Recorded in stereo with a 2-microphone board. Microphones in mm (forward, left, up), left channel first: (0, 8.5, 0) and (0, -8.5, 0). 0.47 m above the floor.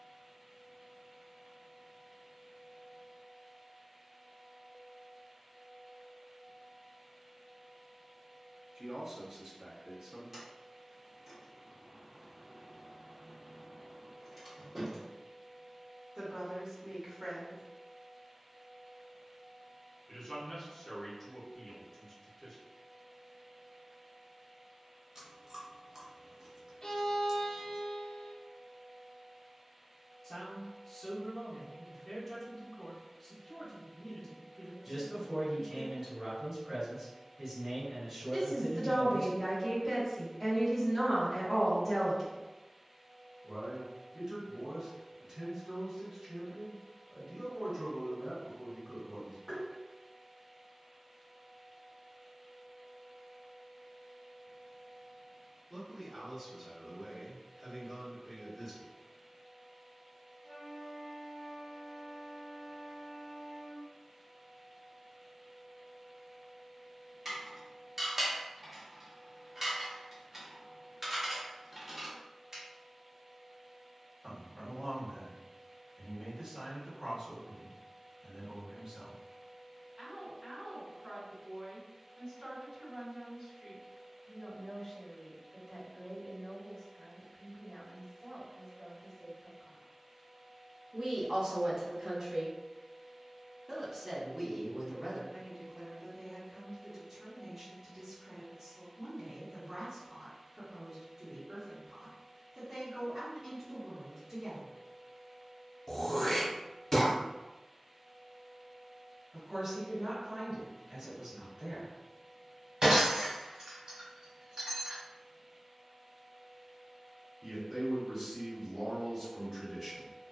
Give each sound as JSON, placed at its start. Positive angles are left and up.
{"t": 8.8, "sound": "a man speaking", "side_deg": -40, "distance_m": 1.6}
{"t": 10.3, "sound": "a sliding door", "side_deg": -20, "distance_m": 1.1}
{"t": 16.1, "sound": "a woman speaking", "side_deg": -50, "distance_m": 1.0}
{"t": 20.1, "sound": "a man speaking", "side_deg": 15, "distance_m": 0.8}
{"t": 25.1, "sound": "chewing", "side_deg": -30, "distance_m": 0.6}
{"t": 26.8, "sound": "a violin", "side_deg": 40, "distance_m": 0.7}
{"t": 30.2, "sound": "a man speaking", "side_deg": 10, "distance_m": 0.7}
{"t": 34.9, "sound": "a man speaking", "side_deg": -40, "distance_m": 1.7}
{"t": 38.3, "sound": "a woman speaking", "side_deg": 5, "distance_m": 1.5}
{"t": 43.4, "sound": "a man speaking", "side_deg": -30, "distance_m": 1.7}
{"t": 49.5, "sound": "tapping", "side_deg": -20, "distance_m": 1.6}
{"t": 55.7, "sound": "a man speaking", "side_deg": -10, "distance_m": 1.2}
{"t": 60.4, "sound": "a flute", "side_deg": -15, "distance_m": 1.7}
{"t": 67.2, "sound": "dishes clattering", "side_deg": -10, "distance_m": 0.6}
{"t": 72.5, "sound": "a finger snap", "side_deg": -40, "distance_m": 1.1}
{"t": 74.2, "sound": "a man speaking", "side_deg": -45, "distance_m": 1.3}
{"t": 80.0, "sound": "a woman speaking", "side_deg": -35, "distance_m": 1.7}
{"t": 84.3, "sound": "a woman speaking", "side_deg": 10, "distance_m": 1.3}
{"t": 90.9, "sound": "a woman speaking", "side_deg": -40, "distance_m": 0.9}
{"t": 93.7, "sound": "a woman speaking", "side_deg": -25, "distance_m": 0.9}
{"t": 95.3, "sound": "a woman speaking", "side_deg": -20, "distance_m": 1.1}
{"t": 99.0, "sound": "a woman speaking", "side_deg": -25, "distance_m": 1.3}
{"t": 105.9, "sound": "throat clearing", "side_deg": 30, "distance_m": 0.8}
{"t": 109.3, "sound": "a woman speaking", "side_deg": -25, "distance_m": 1.8}
{"t": 112.8, "sound": "breaking glass", "side_deg": -55, "distance_m": 1.3}
{"t": 117.4, "sound": "a man speaking", "side_deg": -25, "distance_m": 1.4}